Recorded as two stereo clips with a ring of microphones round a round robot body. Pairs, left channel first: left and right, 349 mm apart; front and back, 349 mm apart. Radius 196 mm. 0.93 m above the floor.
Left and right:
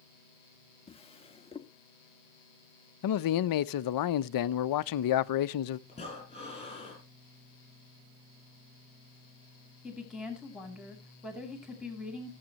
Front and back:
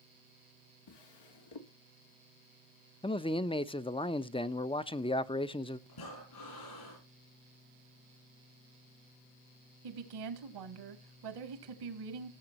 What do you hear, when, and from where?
0.9 s a drawer: 15° left, 1.2 m
3.0 s a man speaking: 75° left, 0.7 m
5.9 s breathing: 15° left, 9 m
9.8 s a woman speaking: straight behind, 2.5 m